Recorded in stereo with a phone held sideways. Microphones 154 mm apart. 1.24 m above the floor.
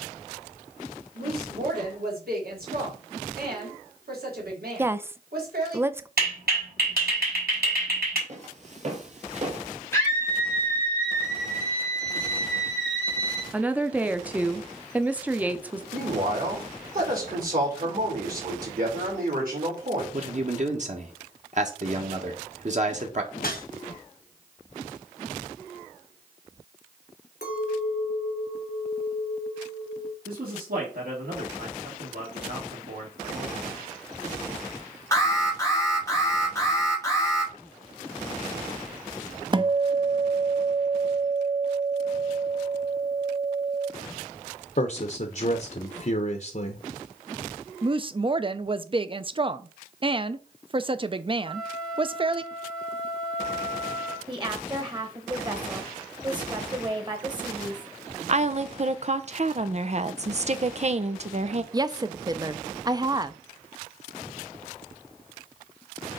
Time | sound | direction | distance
1.1 | a woman speaking | 80° right | 3 m
4.8 | a woman speaking | 15° right (ahead or behind) | 0.5 m
6.2 | a clap | 75° right (ahead or behind) | 5 m
8.3 | footsteps | 50° right (ahead or behind) | 1.7 m
9.9 | a scream | 15° left (ahead or behind) | 2 m
13.5 | a woman speaking | 10° right (ahead or behind) | 0.7 m
15.9 | a man speaking | 70° right (ahead or behind) | 4.5 m
20.1 | a man speaking | 50° right (ahead or behind) | 1.5 m
23.3 | a whoosh | 75° left (ahead or behind) | 0.8 m
27.4 | a clink | 75° left (ahead or behind) | 2.5 m
30.2 | a man speaking | 75° right (ahead or behind) | 3 m
35.1 | an alarm | 20° left (ahead or behind) | 2.5 m
39.5 | a guitar | 30° right (ahead or behind) | 0.6 m
44.8 | a man speaking | 55° left (ahead or behind) | 0.7 m
47.8 | a woman speaking | 35° right (ahead or behind) | 0.5 m
51.4 | a flute | 40° left (ahead or behind) | 2.5 m
54.3 | a woman speaking | 30° right (ahead or behind) | 1.5 m
58.3 | a woman speaking | 45° right (ahead or behind) | 0.7 m
61.7 | a woman speaking | 25° right (ahead or behind) | 0.5 m